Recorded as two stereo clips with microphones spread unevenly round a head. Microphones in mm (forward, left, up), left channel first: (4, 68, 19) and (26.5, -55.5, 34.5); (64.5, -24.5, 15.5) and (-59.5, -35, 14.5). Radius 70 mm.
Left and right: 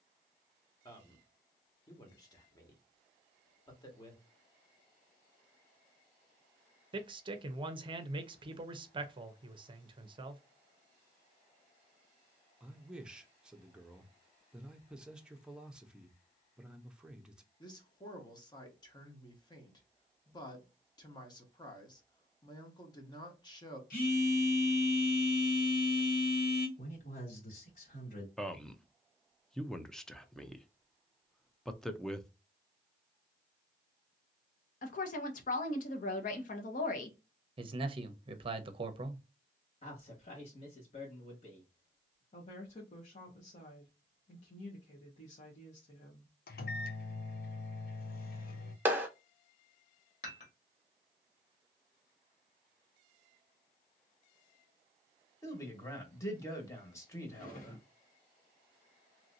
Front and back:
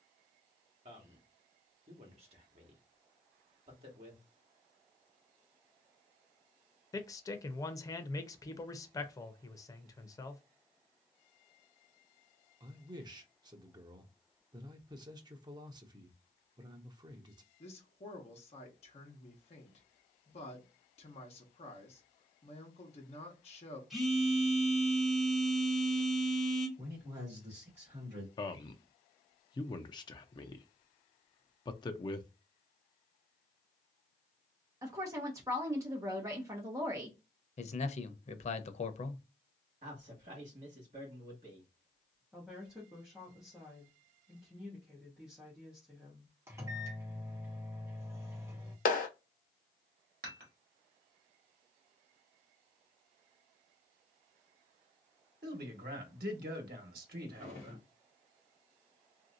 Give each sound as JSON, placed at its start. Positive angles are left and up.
{"t": 0.8, "sound": "a man speaking", "azimuth_deg": 150, "distance_m": 1.2}
{"t": 6.9, "sound": "a man speaking", "azimuth_deg": -45, "distance_m": 0.6}
{"t": 12.6, "sound": "a man speaking", "azimuth_deg": -170, "distance_m": 0.7}
{"t": 17.6, "sound": "a man speaking", "azimuth_deg": 50, "distance_m": 1.1}
{"t": 23.9, "sound": "a phone buzzing", "azimuth_deg": 95, "distance_m": 1.7}
{"t": 26.8, "sound": "a man speaking", "azimuth_deg": 110, "distance_m": 2.0}
{"t": 28.4, "sound": "a man speaking", "azimuth_deg": 30, "distance_m": 0.5}
{"t": 34.8, "sound": "a woman speaking", "azimuth_deg": 115, "distance_m": 0.9}
{"t": 37.6, "sound": "a man speaking", "azimuth_deg": -30, "distance_m": 0.7}
{"t": 39.8, "sound": "a man speaking", "azimuth_deg": 130, "distance_m": 1.7}
{"t": 42.3, "sound": "a woman speaking", "azimuth_deg": 100, "distance_m": 1.2}
{"t": 46.5, "sound": "a microwave", "azimuth_deg": 110, "distance_m": 0.6}
{"t": 48.9, "sound": "a clap", "azimuth_deg": -5, "distance_m": 0.9}
{"t": 50.2, "sound": "dishes clattering", "azimuth_deg": 145, "distance_m": 1.3}
{"t": 55.4, "sound": "a man speaking", "azimuth_deg": 170, "distance_m": 1.1}
{"t": 57.3, "sound": "a drawer", "azimuth_deg": 80, "distance_m": 1.0}